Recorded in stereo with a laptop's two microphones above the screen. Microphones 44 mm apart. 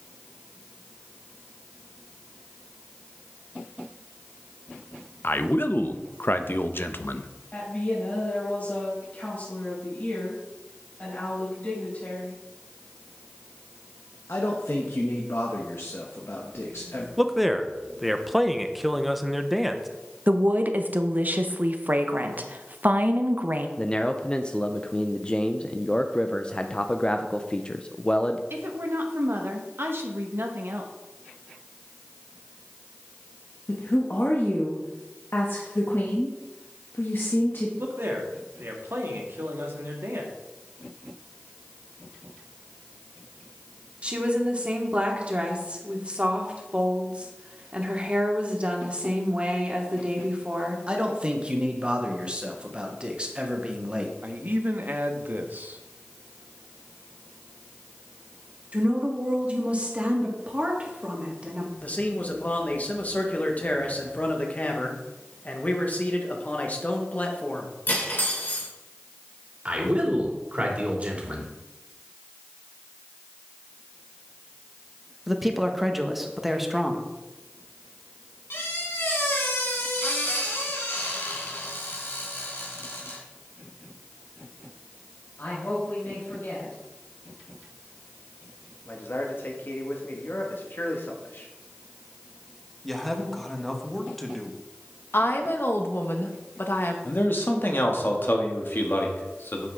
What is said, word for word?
I will, cried the old gentleman. At Vienna there was a counselor of the ear, an Aulic dignitary. I don't think you need bother yourself about Dick's. Look there, they are playing at killing us in their dance. The wood is deliciously fragrant, fine and grain. The narrow peninsula between the James and York rivers had topographical features well. If it were not for Mother, I should read nothing else. Who are you? Asked the Queen, for you seem to... Look there, they are playing at killing us in their dance. She was in the same black dress with soft folds, and her hair was done the same way as the day before. I don't think you need bother yourself about Dick's ever being late. I even add this. To know the world, you must stand apart from it. And the scene was upon the semicircular terrace in front of the cavern, and we were seated upon a stone platform. I will, cried the old gentleman. The people are credulous, but they are strong. I hope we may forget. My desire to take Katie with me to Europe is purely selfish. You haven't got enough work to do. I'm an old woman, but I am... And there is something else I'll tell you if you like, said the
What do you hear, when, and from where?
5.2 s a man speaking: 55° left (ahead or behind), 0.7 m
7.5 s a woman speaking: 40° left (ahead or behind), 5.5 m
14.3 s a man speaking: 75° left (ahead or behind), 1.1 m
17.2 s a man speaking: 5° right (ahead or behind), 0.8 m
20.3 s a woman speaking: 45° right (ahead or behind), 1.1 m
23.8 s a man speaking: 25° left (ahead or behind), 0.5 m
28.5 s a woman speaking: 65° right (ahead or behind), 1.4 m
33.7 s a woman speaking: 60° left (ahead or behind), 1.0 m
37.8 s a man speaking: 70° right (ahead or behind), 1.9 m
44.0 s a woman speaking: 30° right (ahead or behind), 2 m
50.9 s a man speaking: 25° right (ahead or behind), 1.0 m
54.2 s a man speaking: 50° right (ahead or behind), 1.2 m
58.7 s a woman speaking: 35° right (ahead or behind), 2.5 m
61.8 s a man speaking: 40° left (ahead or behind), 1.3 m
67.9 s cutlery clinking: 50° left (ahead or behind), 2.5 m
69.7 s a man speaking: 35° right (ahead or behind), 3 m
75.3 s a man speaking: 5° right (ahead or behind), 1.4 m
78.5 s a squeak: 75° left (ahead or behind), 3 m
85.4 s a man speaking: 70° left (ahead or behind), 5 m
88.8 s a man speaking: 60° left (ahead or behind), 1.7 m
92.8 s a man speaking: 5° left (ahead or behind), 1.1 m
95.1 s a woman speaking: 60° left (ahead or behind), 1.4 m
97.0 s a man speaking: 60° left (ahead or behind), 1.4 m